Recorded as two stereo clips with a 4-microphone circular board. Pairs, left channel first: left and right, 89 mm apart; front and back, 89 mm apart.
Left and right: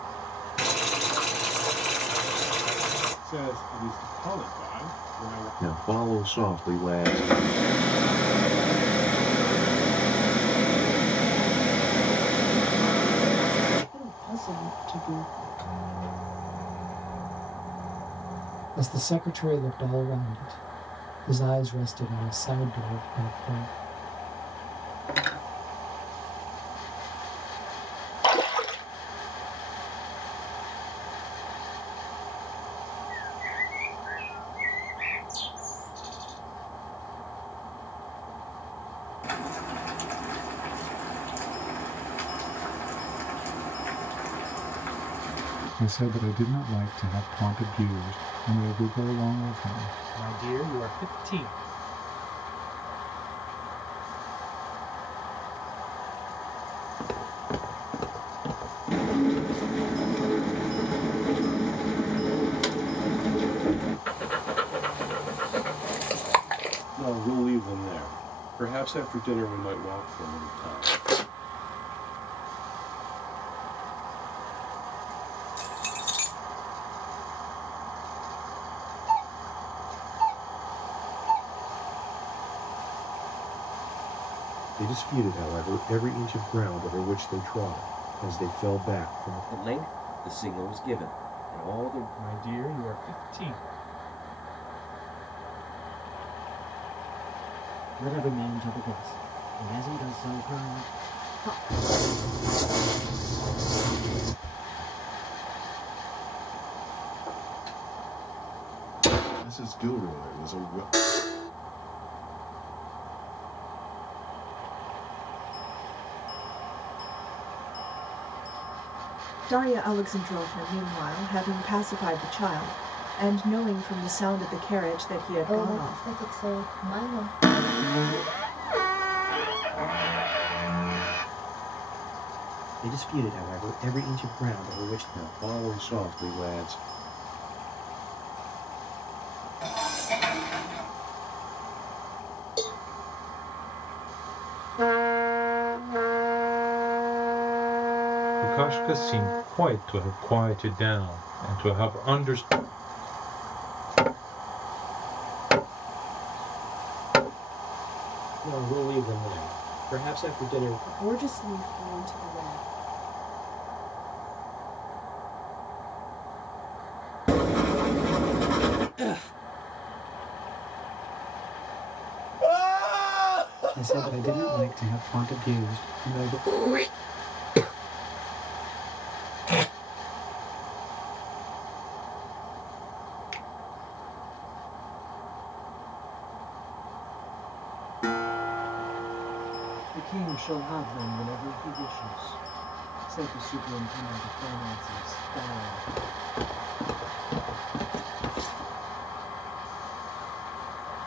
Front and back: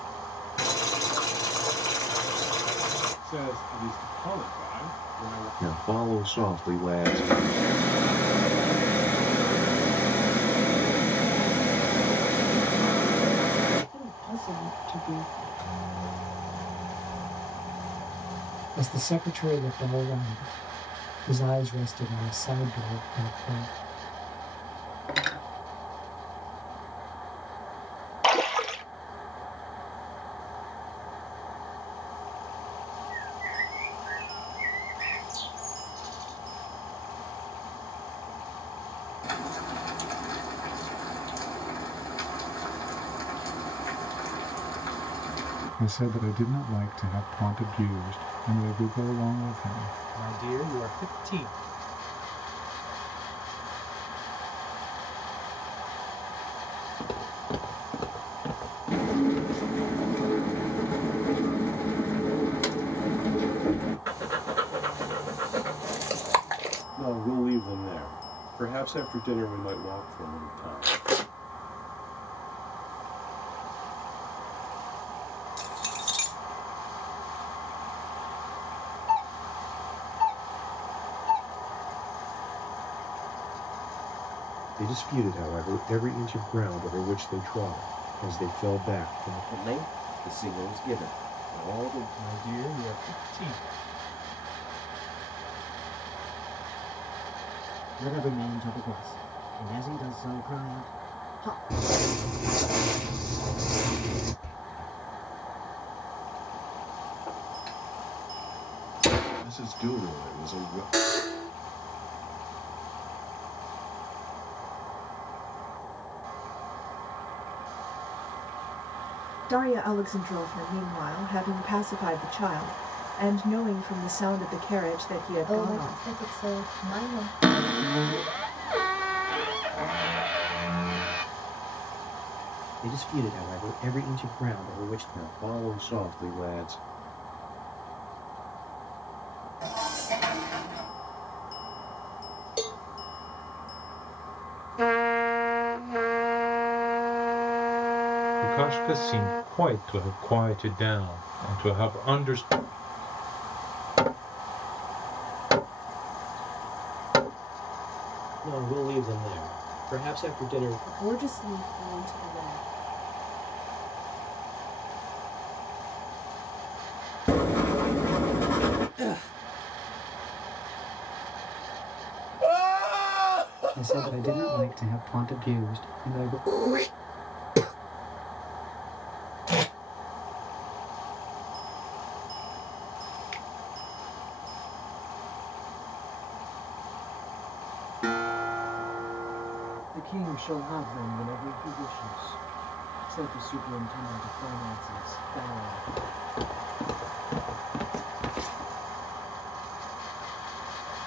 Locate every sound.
0.6 s boiling: straight ahead, 1.7 m
3.2 s a man speaking: 95° left, 1.2 m
5.6 s a man speaking: 115° left, 1.1 m
7.0 s a hair dryer: 30° left, 0.5 m
13.9 s a woman speaking: 65° left, 1.9 m
15.4 s a microwave: 35° left, 1.5 m
18.8 s a man speaking: 80° left, 2 m
25.1 s cutlery clinking: 90° left, 0.8 m
28.2 s a splash: 85° left, 0.5 m
33.1 s a bird: 150° left, 1.1 m
39.2 s frying: 35° left, 1.2 m
45.8 s a man speaking: 105° right, 1.4 m
50.1 s a man speaking: 155° right, 1.2 m
57.0 s footsteps: straight ahead, 0.6 m; by 59.8 s 90° left, 1.3 m
58.9 s dishes clattering: 5° left, 0.8 m
64.1 s breathing: 150° left, 0.7 m
67.0 s a man speaking: 15° left, 1.2 m
70.8 s tape being pulled: 115° left, 1.2 m
75.6 s keys jangling: 75° left, 1.1 m
79.1 s a doorbell: 100° left, 1.8 m
84.8 s a man speaking: 85° left, 1.7 m
89.5 s a man speaking: 155° left, 1.4 m
92.2 s a man speaking: 45° right, 1.7 m
98.0 s a man speaking: 55° right, 1.4 m
101.7 s crumpling: 90° left, 2 m
104.4 s a door slam: 80° left, 1.4 m
109.4 s a man speaking: 105° left, 1.2 m
110.9 s a buzzer: 90° left, 2 m
119.5 s a woman speaking: 20° right, 1.5 m
125.5 s a woman speaking: 95° right, 1.2 m
127.4 s a cupboard door: 120° left, 0.6 m
132.8 s a man speaking: 55° left, 2.0 m
135.1 s a man speaking: 5° left, 1.1 m
139.6 s dishes clattering: 170° left, 1.0 m
142.6 s a cowbell: 105° right, 0.7 m
144.8 s a trumpet: 90° right, 0.5 m
148.4 s a man speaking: 50° right, 1.1 m
152.5 s hammering: 170° right, 0.6 m
158.4 s a man speaking: 80° left, 1.9 m
160.9 s a woman speaking: 25° right, 1.3 m
167.3 s writing: 15° right, 1.1 m
169.0 s a gasp: straight behind, 1.3 m
172.4 s crying: 120° left, 1.5 m
173.8 s a man speaking: 125° left, 1.7 m
176.5 s throat clearing: 160° right, 0.5 m
179.5 s tape being pulled: 30° left, 1.7 m
183.3 s a finger snap: 55° right, 1.0 m
188.0 s a guitar: 120° left, 0.7 m
189.9 s a woman speaking: 140° left, 1.5 m
195.9 s footsteps: 5° left, 1.1 m; by 198.7 s 110° left, 1.1 m